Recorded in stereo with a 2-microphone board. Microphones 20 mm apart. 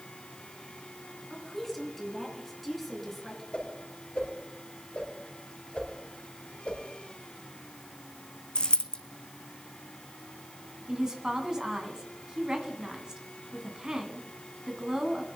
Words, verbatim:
Oh, please don't do that. I do so dislike it. In his father's eyes, he recognized, with a pang, the glow of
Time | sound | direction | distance
1.3 | a woman speaking | 5° left (ahead or behind) | 3 m
3.5 | a whoosh | 75° left (ahead or behind) | 3.5 m
8.6 | a dropped coin | 50° left (ahead or behind) | 0.7 m
10.9 | a woman speaking | 35° right (ahead or behind) | 2 m